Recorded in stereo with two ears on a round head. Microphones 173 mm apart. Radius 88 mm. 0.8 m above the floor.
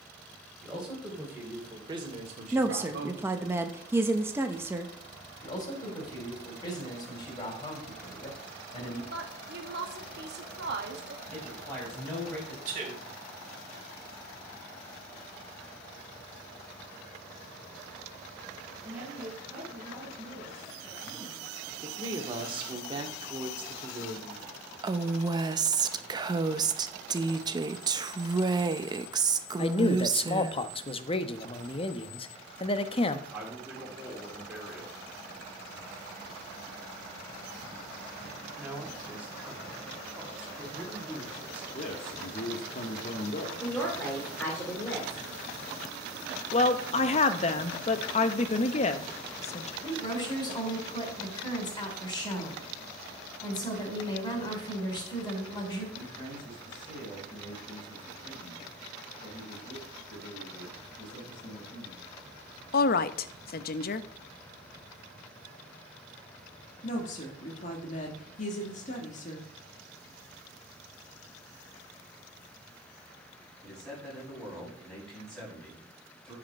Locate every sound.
0.6 s a man speaking: 5° right (ahead or behind), 3 m; by 3.5 s 75° right (ahead or behind), 1.8 m
2.5 s a woman speaking: 15° right (ahead or behind), 0.9 m
5.4 s a man speaking: 25° left (ahead or behind), 3.5 m
9.1 s a woman speaking: 55° right (ahead or behind), 1.4 m
11.3 s a man speaking: 10° left (ahead or behind), 5.5 m
12.7 s a man speaking: 45° right (ahead or behind), 3 m
18.8 s a woman speaking: 10° right (ahead or behind), 6 m
21.8 s a woman speaking: 25° right (ahead or behind), 1.7 m
24.8 s a woman speaking: 20° right (ahead or behind), 0.6 m
29.6 s a man speaking: 30° left (ahead or behind), 0.8 m
33.3 s a man speaking: 5° right (ahead or behind), 3 m
38.6 s a man speaking: 10° right (ahead or behind), 2.5 m
41.7 s a man speaking: 40° left (ahead or behind), 1.4 m
43.6 s a woman speaking: 10° left (ahead or behind), 2 m
46.5 s a woman speaking: 35° left (ahead or behind), 0.6 m
49.8 s a woman speaking: 25° left (ahead or behind), 3.5 m
56.0 s a man speaking: 25° left (ahead or behind), 4.5 m
62.7 s a woman speaking: 50° left (ahead or behind), 0.6 m
66.8 s a woman speaking: 40° left (ahead or behind), 1.7 m
73.6 s a man speaking: 5° left (ahead or behind), 6.5 m